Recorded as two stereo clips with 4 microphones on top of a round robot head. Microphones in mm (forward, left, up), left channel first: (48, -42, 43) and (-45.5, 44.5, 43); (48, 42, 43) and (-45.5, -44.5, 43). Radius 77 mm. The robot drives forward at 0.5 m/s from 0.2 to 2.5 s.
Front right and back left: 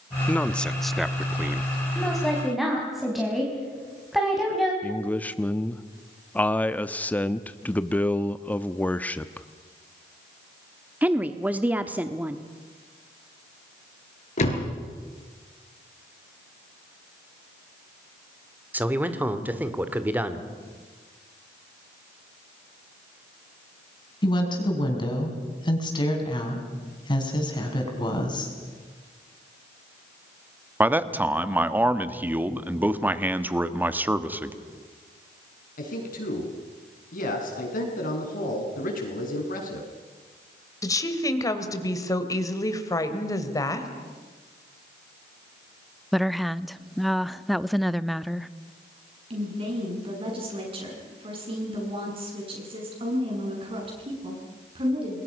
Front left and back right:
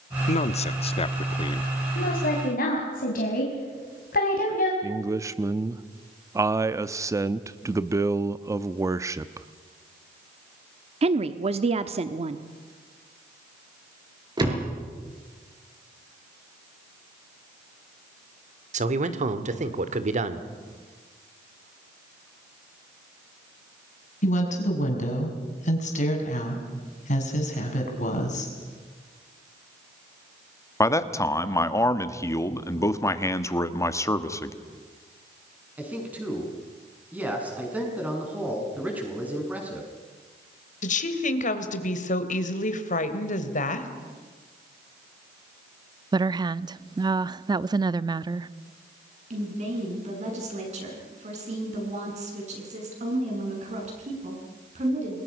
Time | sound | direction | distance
0.3 | a man speaking | 30° left | 1.1 m
1.9 | a woman speaking | 45° left | 4 m
4.8 | a man speaking | 105° right | 0.8 m
11.0 | a woman speaking | 145° right | 1.0 m
14.4 | a door slam | 80° right | 6.5 m
18.7 | a man speaking | 145° right | 1.9 m
24.2 | a woman speaking | 15° left | 5 m
30.8 | a man speaking | 75° left | 1.3 m
35.8 | a man speaking | 60° right | 6 m
40.8 | a woman speaking | 20° left | 2.5 m
46.1 | a woman speaking | 130° right | 0.6 m
49.3 | a woman speaking | 175° right | 8 m